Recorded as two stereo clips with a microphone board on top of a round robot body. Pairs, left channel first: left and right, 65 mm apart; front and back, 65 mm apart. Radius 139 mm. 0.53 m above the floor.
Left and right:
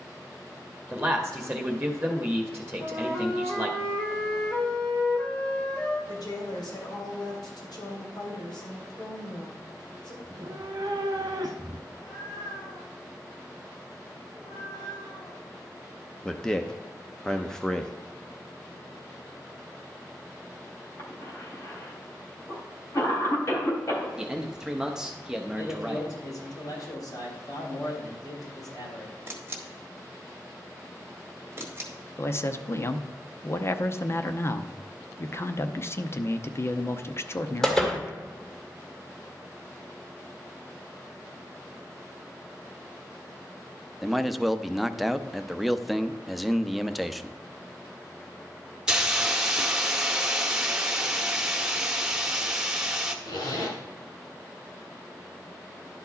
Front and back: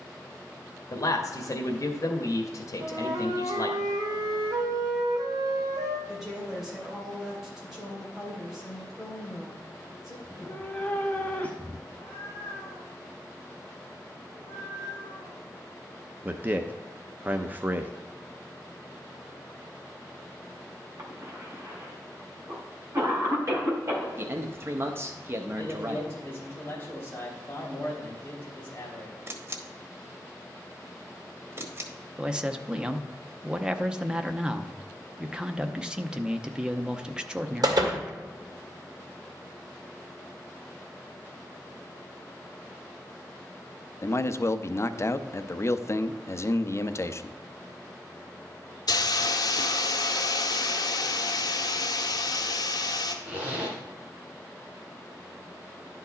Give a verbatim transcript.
At last, he said he would give them leave to take to anything each liked. The jailers had all left to join the fighters in the throne room. But Dick, I'm afraid. At the end of three months, he had learned to write. His intellectual side far more than appealed to his appetite. So I says, William, whatever is the matter now? Your conduct do seem to me to be of the most extraordinary kind. They might as well be knocked out at the real thing as in the imitation.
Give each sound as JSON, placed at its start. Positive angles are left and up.
{"t": 0.9, "sound": "a man speaking", "azimuth_deg": -15, "distance_m": 1.5}
{"t": 2.8, "sound": "a flute", "azimuth_deg": 165, "distance_m": 1.3}
{"t": 6.1, "sound": "a woman speaking", "azimuth_deg": 95, "distance_m": 3.0}
{"t": 10.2, "sound": "a cat meowing", "azimuth_deg": -65, "distance_m": 0.6}
{"t": 11.9, "sound": "a cat meowing", "azimuth_deg": 105, "distance_m": 3.5}
{"t": 16.2, "sound": "a man speaking", "azimuth_deg": 160, "distance_m": 0.8}
{"t": 21.0, "sound": "a cough", "azimuth_deg": 135, "distance_m": 3.5}
{"t": 24.2, "sound": "a man speaking", "azimuth_deg": -165, "distance_m": 1.0}
{"t": 25.6, "sound": "a man speaking", "azimuth_deg": 70, "distance_m": 3.0}
{"t": 29.3, "sound": "a camera shutter", "azimuth_deg": -140, "distance_m": 1.8}
{"t": 32.2, "sound": "a man speaking", "azimuth_deg": 110, "distance_m": 0.9}
{"t": 37.6, "sound": "a door slam", "azimuth_deg": 170, "distance_m": 2.0}
{"t": 44.0, "sound": "a man speaking", "azimuth_deg": 0, "distance_m": 0.7}
{"t": 48.9, "sound": "a hiss", "azimuth_deg": -10, "distance_m": 1.1}
{"t": 53.2, "sound": "a zipper", "azimuth_deg": 105, "distance_m": 2.0}